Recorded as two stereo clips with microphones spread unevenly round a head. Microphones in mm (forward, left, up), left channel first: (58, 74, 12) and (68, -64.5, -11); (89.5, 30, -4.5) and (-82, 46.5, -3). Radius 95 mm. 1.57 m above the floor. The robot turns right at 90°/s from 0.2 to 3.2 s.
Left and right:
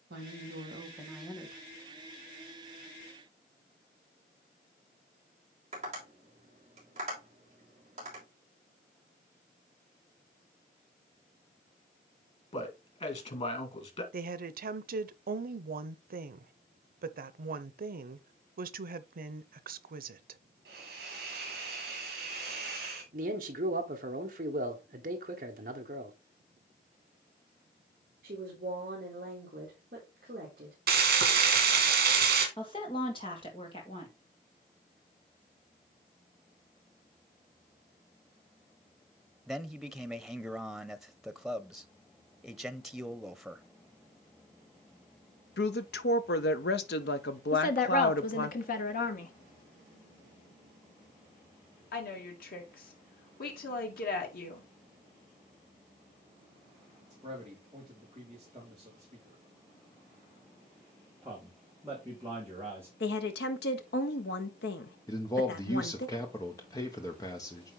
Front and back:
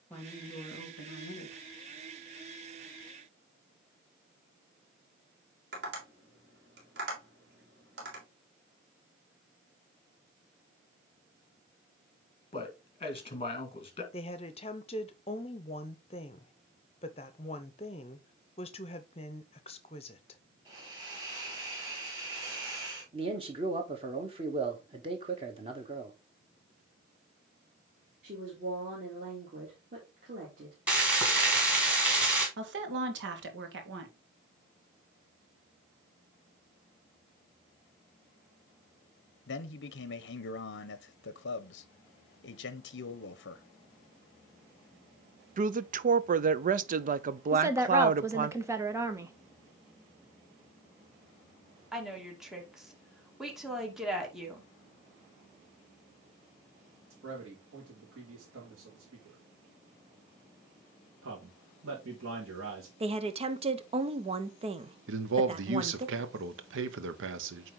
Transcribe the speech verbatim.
when you are open-minded. But as to my uncle's death, they had attempted only one thing, but that one thing was to have been exquisite. In the end, she grew up of her own free will, a day quicker than other girls. She was wan and languid, but collected. I'll set Lon Taft at work at one. Then he became a hanger-on at the clubs, a genteel loafer. Through the torpor that rested like a black cloud upon... He said that Ralph was in the Confederate Army. I know your tricks. Wait till I get at you. Brevity pointed to the previous dumbness of the speaker. Come, let me blind your eyes. They had attempted only one thing. It involved the use of capital to pay for their passage.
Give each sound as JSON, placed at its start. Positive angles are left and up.
{"t": 0.1, "sound": "a woman speaking", "azimuth_deg": -85, "distance_m": 2.0}
{"t": 5.7, "sound": "tapping", "azimuth_deg": -150, "distance_m": 3.5}
{"t": 12.5, "sound": "a man speaking", "azimuth_deg": 50, "distance_m": 2.0}
{"t": 14.1, "sound": "a woman speaking", "azimuth_deg": -70, "distance_m": 0.7}
{"t": 20.6, "sound": "a hiss", "azimuth_deg": -115, "distance_m": 3.0}
{"t": 23.1, "sound": "a man speaking", "azimuth_deg": -120, "distance_m": 1.1}
{"t": 28.2, "sound": "a woman speaking", "azimuth_deg": -135, "distance_m": 2.5}
{"t": 30.9, "sound": "frying", "azimuth_deg": -100, "distance_m": 1.9}
{"t": 32.6, "sound": "a woman speaking", "azimuth_deg": 160, "distance_m": 1.8}
{"t": 39.5, "sound": "a man speaking", "azimuth_deg": 5, "distance_m": 0.7}
{"t": 45.6, "sound": "a woman speaking", "azimuth_deg": 130, "distance_m": 0.6}
{"t": 47.5, "sound": "a woman speaking", "azimuth_deg": 100, "distance_m": 1.2}
{"t": 51.9, "sound": "a woman speaking", "azimuth_deg": 85, "distance_m": 2.5}
{"t": 57.1, "sound": "a man speaking", "azimuth_deg": -155, "distance_m": 2.5}
{"t": 61.2, "sound": "a man speaking", "azimuth_deg": -165, "distance_m": 2.0}
{"t": 63.0, "sound": "a woman speaking", "azimuth_deg": 120, "distance_m": 1.1}
{"t": 65.1, "sound": "a man speaking", "azimuth_deg": 170, "distance_m": 1.0}